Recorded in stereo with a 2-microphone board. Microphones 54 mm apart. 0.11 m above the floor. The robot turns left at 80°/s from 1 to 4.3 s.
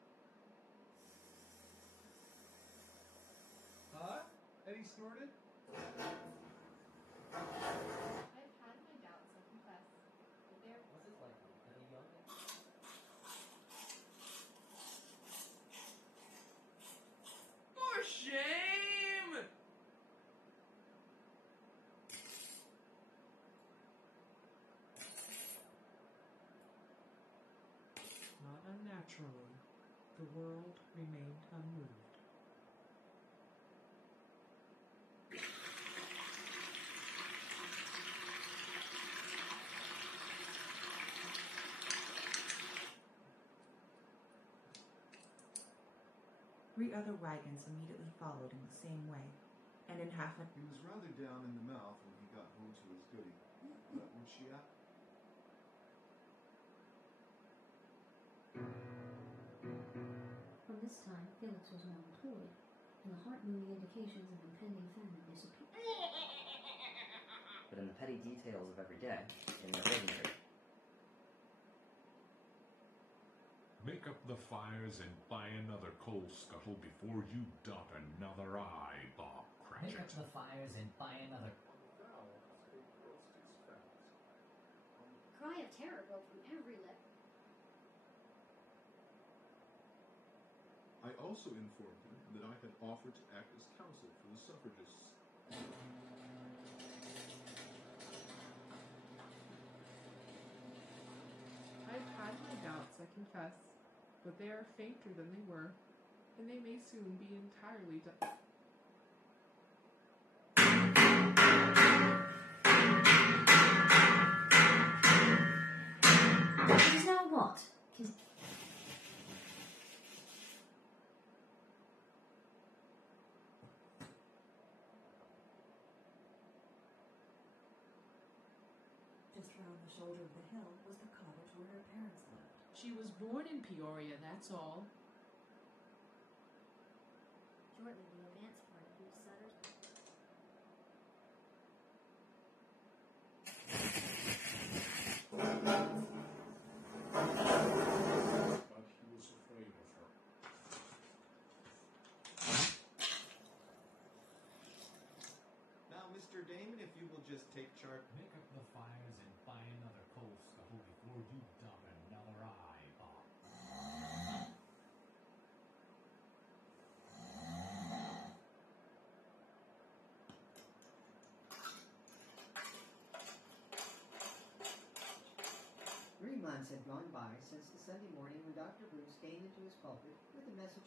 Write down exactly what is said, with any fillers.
Huh? Any snorted? I've had my doubts, I confess. But they're... What's it like? Are they young? For shame! Not unnaturally, the world remained unmoved. Three other wagons immediately followed in the same way, and in half an... He was rather down in the mouth when he got home to his goody. But where's she at? From this time, Felix was more employed, and the heart-moving indications of impending famine disappeared. But in the petty details of every day, in the ordinary... Make up the fires and buy another coal scuttle before you dot another I, Bob Cratchit. Make up the fires and buy another... A cry of terror broke from every lip. I also informed him that I had offered to act as counsel for the suffragists. I've had my doubts, I confess, but they are fainter than they were, and they may soon be entirely done. It is now what? Tis Just round the shoulder of the hill was the cottage where her parents lived. She was born in Peoria, that's all. Shortly the advance party whose Sutters... But he was afraid of her. Now, Mister Damon, if you will just take charge... Make up the fires and buy another coal scuttle before you dot another I, Bob. Three months had gone by since the Sunday morning when Doctor Bruce came into his pulpit with a message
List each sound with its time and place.
3.9 s a woman speaking: straight ahead, 1.8 m; by 5.4 s 30° right, 1.8 m
5.7 s a sliding door: 50° left (ahead or behind), 2.5 m
8.3 s a woman speaking: 15° left (ahead or behind), 3 m
10.9 s a man speaking: 20° left (ahead or behind), 3.5 m
12.3 s chewing: 15° left (ahead or behind), 2.5 m
17.8 s a shout: 20° right (ahead or behind), 1.1 m
22.1 s cutlery clinking: 40° left (ahead or behind), 1.2 m
28.4 s a woman speaking: 10° left (ahead or behind), 1.3 m
35.3 s a running tap: 20° right (ahead or behind), 1.0 m
41.9 s crushing: 5° right (ahead or behind), 1.2 m
46.8 s a woman speaking: 25° left (ahead or behind), 1.2 m
50.5 s a man speaking: 30° left (ahead or behind), 1.9 m
53.6 s a whoosh: 55° right (ahead or behind), 1.4 m
58.5 s a piano: 25° left (ahead or behind), 0.9 m
60.7 s a woman speaking: 25° right (ahead or behind), 2 m
65.7 s laughter: 15° right (ahead or behind), 1.3 m
67.7 s a man speaking: 30° left (ahead or behind), 2 m
69.3 s a crack: 60° right (ahead or behind), 0.8 m
73.8 s a man speaking: 20° left (ahead or behind), 1.1 m
79.8 s a man speaking: 45° right (ahead or behind), 3 m
81.6 s a man speaking: 40° right (ahead or behind), 2.5 m
85.3 s a woman speaking: centre (ahead or behind), 2.5 m
91.0 s a man speaking: 30° left (ahead or behind), 1.2 m
95.5 s a squeak: 20° right (ahead or behind), 1.3 m
101.9 s a woman speaking: 15° right (ahead or behind), 1.1 m
108.2 s a pop: 60° right (ahead or behind), 1.4 m
110.6 s hammering: 35° right (ahead or behind), 1.4 m
116.8 s a woman speaking: 35° left (ahead or behind), 1.9 m
118.2 s crumpling: 25° right (ahead or behind), 1.6 m
123.6 s a drawer: 60° left (ahead or behind), 1.2 m
129.3 s a woman speaking: 35° right (ahead or behind), 3 m
132.8 s a woman speaking: centre (ahead or behind), 1.2 m
137.7 s a woman speaking: 15° left (ahead or behind), 1.2 m
139.6 s a dropped coin: 35° right (ahead or behind), 1.1 m
143.5 s crumpling: 35° left (ahead or behind), 0.5 m
145.3 s a sliding door: 50° right (ahead or behind), 1.2 m
148.7 s a man speaking: 15° right (ahead or behind), 1.8 m
150.4 s tearing paper: 15° left (ahead or behind), 1.7 m
153.0 s a splash: 20° right (ahead or behind), 0.8 m
155.9 s a man speaking: 20° left (ahead or behind), 1.6 m
158.1 s a man speaking: 40° left (ahead or behind), 2.5 m
163.4 s snoring: 55° left (ahead or behind), 3 m
170.3 s a dropped coin: 35° left (ahead or behind), 1.5 m
176.2 s a man speaking: 35° left (ahead or behind), 2.5 m